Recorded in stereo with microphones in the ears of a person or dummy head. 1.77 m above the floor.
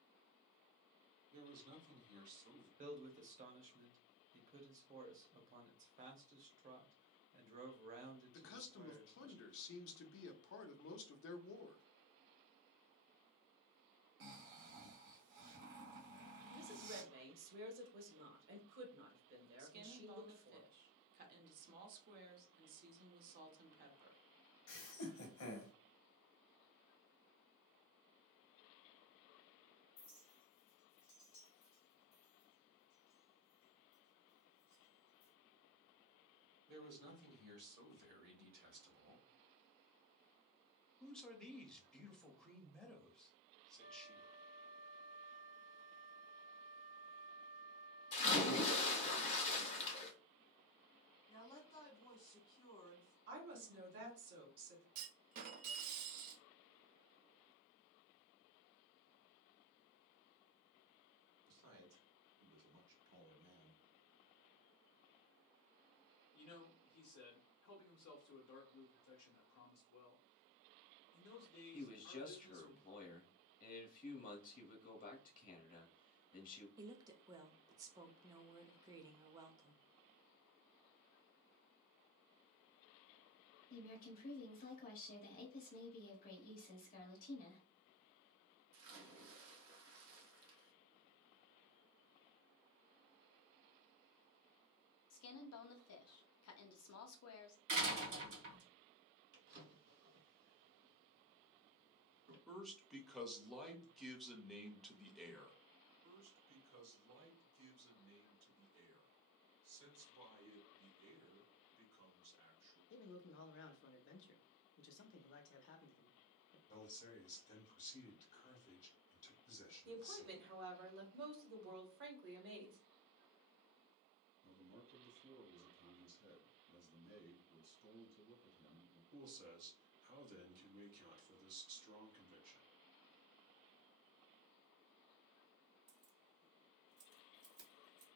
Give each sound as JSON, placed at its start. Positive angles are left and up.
{"t": 1.3, "sound": "a man speaking", "side_deg": -45, "distance_m": 0.8}
{"t": 2.8, "sound": "a man speaking", "side_deg": -40, "distance_m": 0.6}
{"t": 8.3, "sound": "a man speaking", "side_deg": 60, "distance_m": 0.6}
{"t": 14.2, "sound": "snoring", "side_deg": -55, "distance_m": 0.6}
{"t": 16.5, "sound": "a woman speaking", "side_deg": -65, "distance_m": 0.7}
{"t": 19.6, "sound": "a woman speaking", "side_deg": -50, "distance_m": 0.7}
{"t": 24.7, "sound": "laughter", "side_deg": 70, "distance_m": 0.9}
{"t": 30.0, "sound": "a clink", "side_deg": 25, "distance_m": 1.4}
{"t": 36.7, "sound": "a man speaking", "side_deg": -50, "distance_m": 0.9}
{"t": 41.0, "sound": "a man speaking", "side_deg": 5, "distance_m": 0.8}
{"t": 43.8, "sound": "a flute", "side_deg": -30, "distance_m": 0.9}
{"t": 48.1, "sound": "a splash", "side_deg": 30, "distance_m": 0.6}
{"t": 51.3, "sound": "a woman speaking", "side_deg": 25, "distance_m": 1.5}
{"t": 53.3, "sound": "a woman speaking", "side_deg": -55, "distance_m": 1.7}
{"t": 55.0, "sound": "a clunk", "side_deg": -45, "distance_m": 0.5}
{"t": 61.5, "sound": "a man speaking", "side_deg": -70, "distance_m": 1.0}
{"t": 66.3, "sound": "a man speaking", "side_deg": 85, "distance_m": 0.6}
{"t": 71.7, "sound": "a man speaking", "side_deg": 45, "distance_m": 1.0}
{"t": 76.8, "sound": "a woman speaking", "side_deg": -20, "distance_m": 0.5}
{"t": 83.7, "sound": "a woman speaking", "side_deg": 45, "distance_m": 1.0}
{"t": 88.7, "sound": "a splash", "side_deg": -70, "distance_m": 0.6}
{"t": 95.1, "sound": "a woman speaking", "side_deg": 75, "distance_m": 0.6}
{"t": 97.7, "sound": "a door slam", "side_deg": -55, "distance_m": 1.3}
{"t": 99.3, "sound": "a drawer", "side_deg": -50, "distance_m": 1.8}
{"t": 102.5, "sound": "a man speaking", "side_deg": 0, "distance_m": 0.6}
{"t": 106.0, "sound": "a man speaking", "side_deg": -80, "distance_m": 1.2}
{"t": 112.9, "sound": "a man speaking", "side_deg": 60, "distance_m": 0.6}
{"t": 116.7, "sound": "a man speaking", "side_deg": 35, "distance_m": 1.2}
{"t": 119.8, "sound": "a woman speaking", "side_deg": -60, "distance_m": 1.0}
{"t": 124.4, "sound": "a man speaking", "side_deg": -85, "distance_m": 1.3}
{"t": 129.1, "sound": "a man speaking", "side_deg": -50, "distance_m": 0.8}
{"t": 135.9, "sound": "keys jangling", "side_deg": -35, "distance_m": 1.3}